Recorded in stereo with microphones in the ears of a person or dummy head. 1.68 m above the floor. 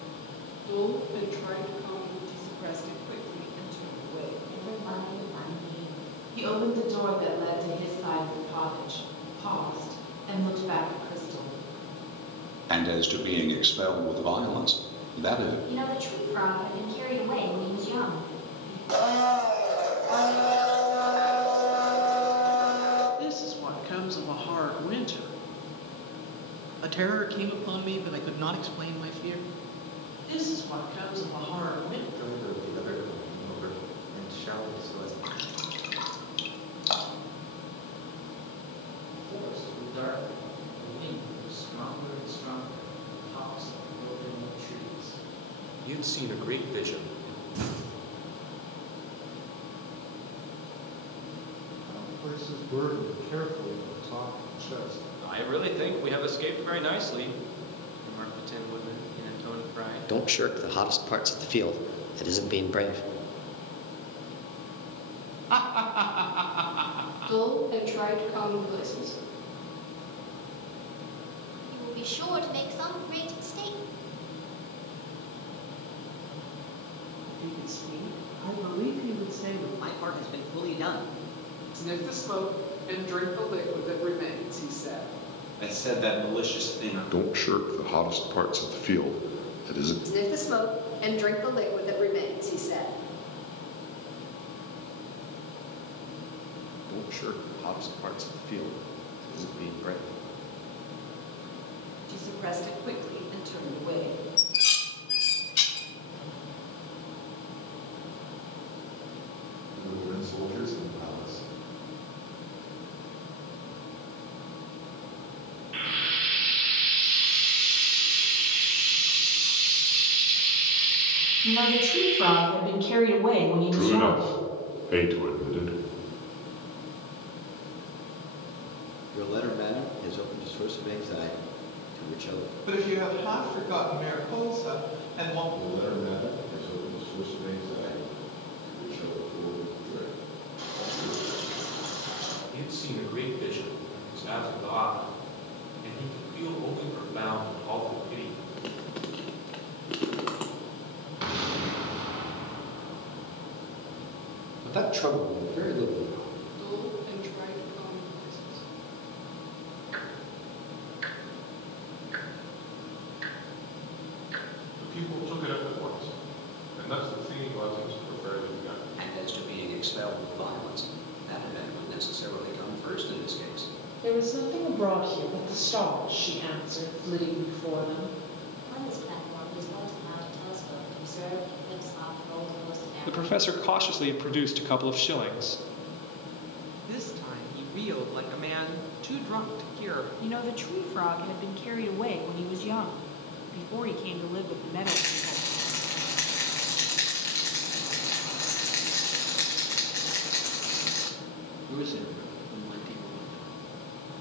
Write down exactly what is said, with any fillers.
Though the tried cockroaches pressed it quickly and turned away. It's a funny, funny game. He opened the door that led to his side of the pottage, paused, and looked back at Crystal. And as to being expelled with violence, that is... You know, the tree frog had been carried away when he was young. This is what comes of a hard winter. A terror came upon me, but I could not explain my fear. This is what comes of a hard winter. The other came over and shouted so as the forest grew darker, the wind grew stronger and stronger, the tops of the broken old trees. He had seen a great vision. Place his burden carefully on the top of the chest. I really think we have escaped very nicely, remarked the Tin Woodman in a tone of pride. Don't shirk the hottest parts of the field. It isn't being brave. Dull and tried commonplaces. You will be sure to make some great mistake. If he could speak, I believe he would say that my part has been fully done. Sniff the smoke and drink the liquid that remains, he said. I said that malicious thing. Don't shirk the hottest parts of the field. It isn't. Sniff the smoke and drink the liquid that remains, he said. Don't shirk the hottest parts of the field. It isn't being brave. She suppressed it quickly and turned away. The wooden soldiers in the palace. You know, the tree frog had been carried away when he was young. True enough. Hate to admit it. Your letter, madam, has opened a source of anxiety to which hope. But if you have half forgotten Mariposa and want... Your letter, madam, has opened a source of anxiety to which hope forward dread. He had seen a great vision, and was as a god, and he could feel only profound and awful pity. But that troubled me very little. Dull and tried commonplaces. The people took it at once, and thus the singing lessons were fairly begun. And as to being expelled with violence, that event would necessarily come first in this case. There is nothing abroad here but the stars, she answered, flitting before them. On this platform, he is going to mount a telescope to observe the eclipse off the Golden Coast of Africa. The professor cautiously produced a couple of shillings. This time he reeled like a man too drunk to hear. You know, the tree frog had been carried away when he was young, before he came to live with the meadow people. Who is it?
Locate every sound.
0.7 s a woman speaking: 75° left (ahead or behind), 1.0 m
2.3 s a woman speaking: 30° right (ahead or behind), 0.8 m
4.4 s a woman speaking: 15° right (ahead or behind), 2.5 m
6.3 s a woman speaking: 75° right (ahead or behind), 1.8 m
12.7 s a man speaking: 20° right (ahead or behind), 0.9 m
15.7 s a woman speaking: 30° right (ahead or behind), 2 m
18.9 s a blender: 60° right (ahead or behind), 0.8 m
23.2 s a woman speaking: 55° left (ahead or behind), 0.8 m
26.8 s a man speaking: 65° right (ahead or behind), 0.6 m
30.3 s a woman speaking: 45° right (ahead or behind), 3 m
32.1 s a man speaking: 65° right (ahead or behind), 1.5 m
35.2 s dripping: 50° left (ahead or behind), 0.9 m
39.1 s a man speaking: 70° right (ahead or behind), 1.6 m
45.9 s a man speaking: 10° right (ahead or behind), 1.0 m
47.5 s an explosion: 65° right (ahead or behind), 0.5 m
51.9 s a man speaking: 15° right (ahead or behind), 0.8 m
55.2 s a man speaking: 60° right (ahead or behind), 1.0 m
60.1 s a man speaking: 45° left (ahead or behind), 0.6 m
65.5 s laughter: 40° right (ahead or behind), 0.8 m
67.3 s a woman speaking: 75° right (ahead or behind), 2.5 m
71.7 s a woman speaking: 85° right, 1.0 m
77.3 s a woman speaking: 55° right (ahead or behind), 0.8 m
79.8 s a man speaking: 65° left (ahead or behind), 0.6 m
81.7 s a woman speaking: 5° right (ahead or behind), 1.5 m
85.6 s a man speaking: 55° right (ahead or behind), 2.0 m
87.1 s a man speaking: 45° left (ahead or behind), 0.5 m
90.0 s a woman speaking: 65° left (ahead or behind), 1.1 m
96.9 s a man speaking: 35° left (ahead or behind), 0.6 m
102.1 s a woman speaking: 70° right (ahead or behind), 1.5 m
104.4 s dishes clattering: 55° left (ahead or behind), 1.1 m
109.8 s a man speaking: 65° right (ahead or behind), 1.9 m
115.7 s frying: 35° right (ahead or behind), 1.5 m
121.4 s a woman speaking: 5° right (ahead or behind), 1.3 m
123.7 s a man speaking: centre (ahead or behind), 1.2 m
129.1 s a man speaking: 60° left (ahead or behind), 0.6 m
132.7 s a woman speaking: 35° right (ahead or behind), 1.7 m
135.5 s a man speaking: 70° right (ahead or behind), 2.5 m
140.6 s dripping: 60° right (ahead or behind), 1.2 m
142.5 s a man speaking: 45° right (ahead or behind), 2.5 m
148.6 s chewing: centre (ahead or behind), 0.6 m
151.2 s an explosion: 15° right (ahead or behind), 1.7 m
154.6 s a man speaking: 35° right (ahead or behind), 1.4 m
156.6 s a woman speaking: 45° right (ahead or behind), 1.5 m
159.9 s ticking: 70° right (ahead or behind), 0.9 m
164.8 s a man speaking: 5° right (ahead or behind), 1.1 m
169.0 s a man speaking: 80° right, 1.4 m
174.0 s a woman speaking: 10° right (ahead or behind), 1.2 m
178.6 s a woman speaking: 60° right (ahead or behind), 3 m
183.1 s a man speaking: 45° left (ahead or behind), 0.5 m
186.9 s a woman speaking: 50° right (ahead or behind), 0.5 m
190.2 s a woman speaking: 35° left (ahead or behind), 0.5 m
194.8 s a rattle: 10° left (ahead or behind), 0.5 m
201.7 s a man speaking: 30° right (ahead or behind), 1.0 m